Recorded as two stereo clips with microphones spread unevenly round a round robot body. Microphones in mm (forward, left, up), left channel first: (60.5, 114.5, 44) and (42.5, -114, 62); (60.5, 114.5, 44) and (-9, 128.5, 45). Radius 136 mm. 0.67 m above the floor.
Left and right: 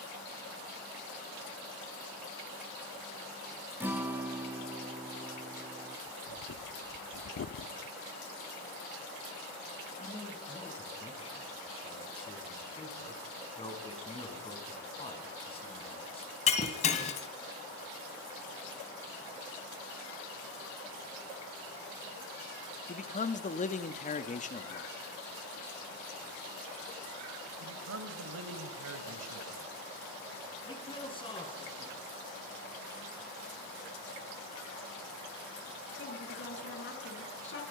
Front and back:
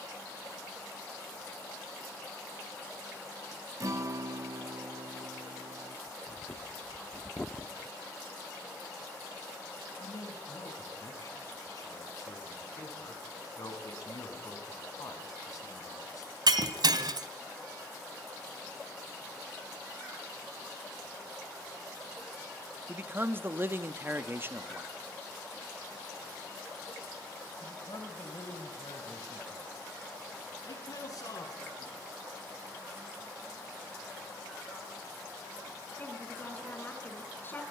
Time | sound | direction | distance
3.8 | a guitar | straight behind | 1.1 m
6.1 | breathing | 65° left | 0.9 m
10.0 | a man speaking | 20° left | 6.5 m
16.5 | breaking glass | 150° left | 1.6 m
22.9 | a man speaking | 125° left | 1.3 m
27.6 | a man speaking | 80° right | 3 m
30.6 | a man speaking | 15° left | 8 m
36.0 | a woman speaking | 50° left | 7 m